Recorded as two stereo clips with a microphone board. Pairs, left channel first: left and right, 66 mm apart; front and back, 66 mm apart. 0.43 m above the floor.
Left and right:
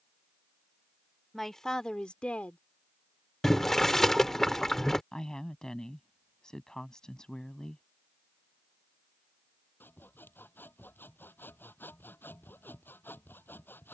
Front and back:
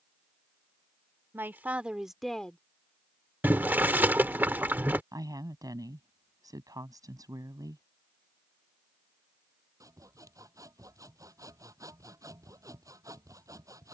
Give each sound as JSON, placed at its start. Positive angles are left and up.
{"t": 1.3, "sound": "a man speaking", "azimuth_deg": 175}
{"t": 3.4, "sound": "boiling", "azimuth_deg": 170}
{"t": 5.1, "sound": "a woman speaking", "azimuth_deg": 170}
{"t": 9.8, "sound": "sawing", "azimuth_deg": 150}